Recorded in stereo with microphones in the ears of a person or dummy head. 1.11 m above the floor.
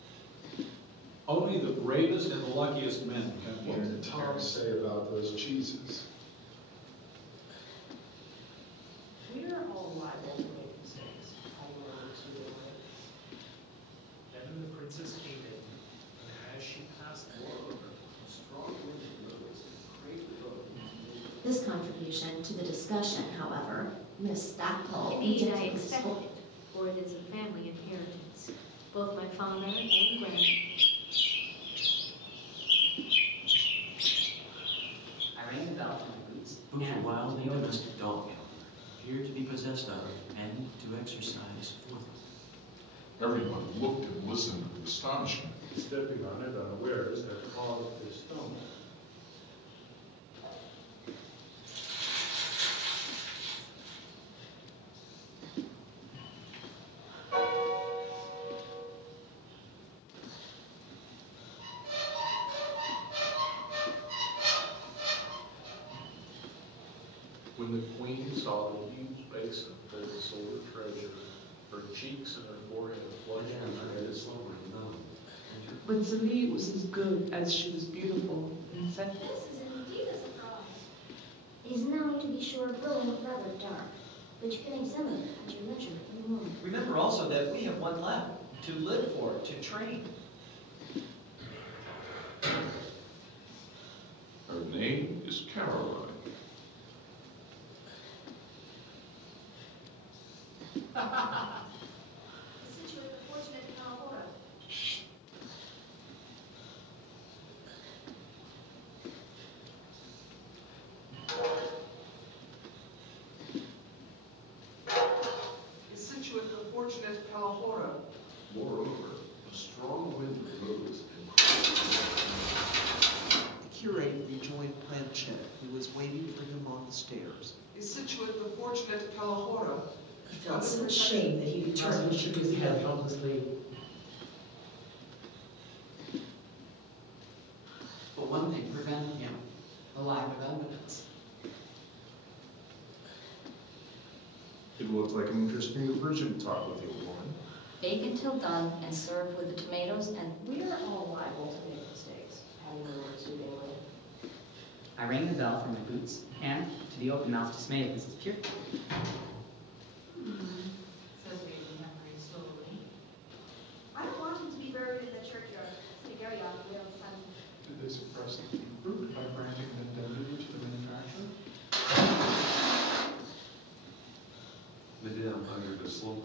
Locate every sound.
1.3 s a man speaking: 15° right (ahead or behind), 0.6 m
3.6 s a man speaking: 5° right (ahead or behind), 1.1 m
9.2 s a woman speaking: 30° right (ahead or behind), 0.8 m
14.3 s a man speaking: 5° right (ahead or behind), 0.8 m
17.3 s a man speaking: 65° right (ahead or behind), 1.2 m
21.4 s a woman speaking: 40° right (ahead or behind), 0.5 m
25.1 s a woman speaking: 70° left (ahead or behind), 0.5 m
29.5 s a bird: 60° left (ahead or behind), 0.8 m
35.4 s a man speaking: 30° right (ahead or behind), 1.4 m
36.7 s a man speaking: 85° right, 0.8 m
43.2 s a man speaking: 35° left (ahead or behind), 1.2 m
45.7 s a man speaking: 35° right (ahead or behind), 0.9 m
50.4 s crumpling: 40° right (ahead or behind), 1.4 m
57.3 s a piano: 50° right (ahead or behind), 0.6 m
61.6 s a squeak: 35° right (ahead or behind), 1.0 m
67.6 s a man speaking: 20° right (ahead or behind), 0.7 m
73.3 s a man speaking: 50° right (ahead or behind), 1.5 m
75.8 s a woman speaking: 5° right (ahead or behind), 0.6 m
79.2 s a woman speaking: 50° right (ahead or behind), 1.5 m
81.6 s a woman speaking: 10° right (ahead or behind), 0.7 m
86.6 s a man speaking: 35° right (ahead or behind), 0.8 m
91.4 s a cupboard door: 50° right (ahead or behind), 1.3 m
94.5 s a man speaking: 45° right (ahead or behind), 0.7 m
100.9 s laughter: 55° right (ahead or behind), 1.3 m
102.6 s a woman speaking: 45° right (ahead or behind), 1.4 m
104.6 s cutlery clinking: 20° right (ahead or behind), 0.7 m
111.3 s dishes clattering: 45° left (ahead or behind), 0.6 m
115.9 s a woman speaking: 50° right (ahead or behind), 0.9 m
118.5 s a man speaking: 35° left (ahead or behind), 0.6 m
121.4 s a crack: 45° right (ahead or behind), 1.3 m
123.6 s a woman speaking: 70° right (ahead or behind), 0.5 m
127.7 s a woman speaking: 30° left (ahead or behind), 0.8 m
130.3 s a woman speaking: 40° right (ahead or behind), 1.1 m
131.8 s a woman speaking: 55° left (ahead or behind), 0.6 m
138.2 s a woman speaking: 65° right (ahead or behind), 0.9 m
144.8 s a man speaking: 30° right (ahead or behind), 0.6 m
147.8 s a woman speaking: 20° left (ahead or behind), 0.7 m
150.4 s a woman speaking: 30° right (ahead or behind), 0.9 m
155.0 s a man speaking: 50° right (ahead or behind), 0.6 m
158.4 s a rattle: 50° left (ahead or behind), 0.6 m
160.1 s a woman speaking: 10° left (ahead or behind), 1.1 m
163.9 s a woman speaking: 25° left (ahead or behind), 0.8 m
167.7 s a man speaking: 50° right (ahead or behind), 1.2 m
171.7 s a splash: 65° right (ahead or behind), 0.8 m
175.0 s a man speaking: 35° left (ahead or behind), 1.2 m